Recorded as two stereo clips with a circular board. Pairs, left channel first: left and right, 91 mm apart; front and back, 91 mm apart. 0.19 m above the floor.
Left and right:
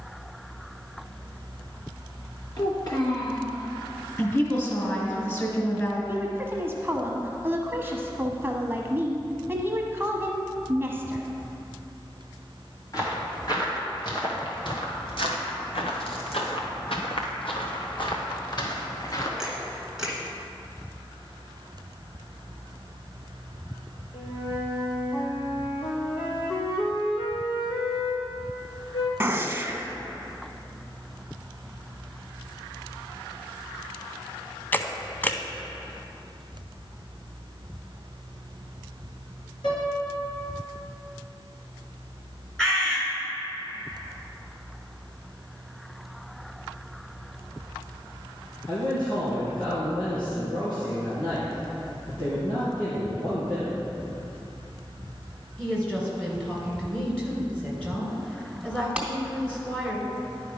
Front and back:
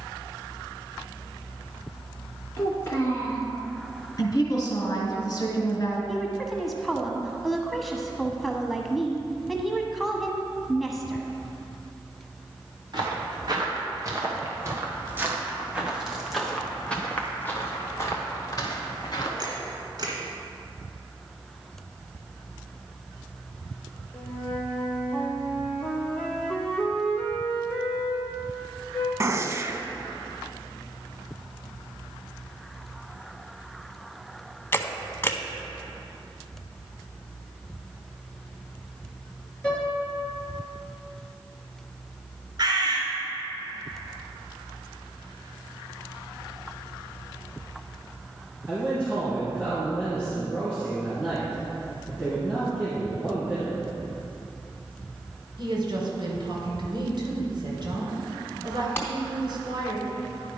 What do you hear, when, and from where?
2.6 s a child speaking: 60° left, 2.5 m
4.2 s a woman speaking: 35° left, 2 m
6.1 s a woman speaking: 90° right, 1.0 m
12.9 s footsteps: 140° left, 3.5 m; by 19.3 s 45° left, 3 m
19.4 s a camera shutter: 175° right, 2.5 m
24.1 s a flute: 80° left, 1.8 m
29.2 s a gunshot: 140° right, 0.6 m
34.7 s a camera shutter: 40° left, 0.6 m
39.6 s a piano: 80° left, 2.5 m
42.6 s a bird: 170° left, 1.9 m
48.7 s a man speaking: 110° left, 3 m
55.6 s a woman speaking: 165° left, 2.5 m
59.0 s a clap: 25° right, 1.4 m